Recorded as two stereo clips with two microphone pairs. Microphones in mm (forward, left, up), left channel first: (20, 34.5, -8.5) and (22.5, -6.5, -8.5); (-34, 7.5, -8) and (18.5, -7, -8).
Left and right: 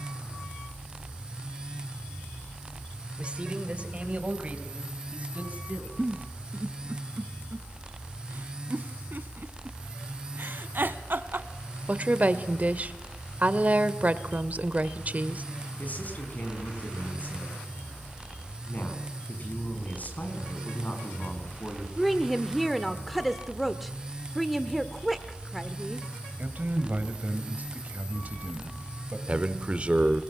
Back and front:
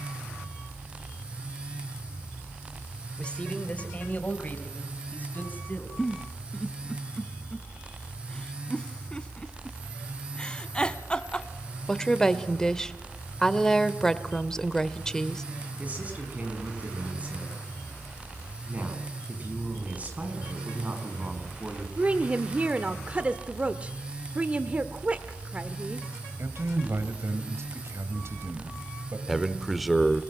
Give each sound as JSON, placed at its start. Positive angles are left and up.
{"t": 3.2, "sound": "a man speaking", "azimuth_deg": -135, "distance_m": 1.7}
{"t": 6.0, "sound": "a giggle", "azimuth_deg": -120, "distance_m": 0.8}
{"t": 11.9, "sound": "a woman speaking", "azimuth_deg": -120, "distance_m": 1.1}
{"t": 15.8, "sound": "a man speaking", "azimuth_deg": 45, "distance_m": 5.0}
{"t": 22.0, "sound": "a woman speaking", "azimuth_deg": 5, "distance_m": 0.9}
{"t": 26.4, "sound": "a man speaking", "azimuth_deg": -40, "distance_m": 1.9}
{"t": 29.3, "sound": "a man speaking", "azimuth_deg": -105, "distance_m": 1.0}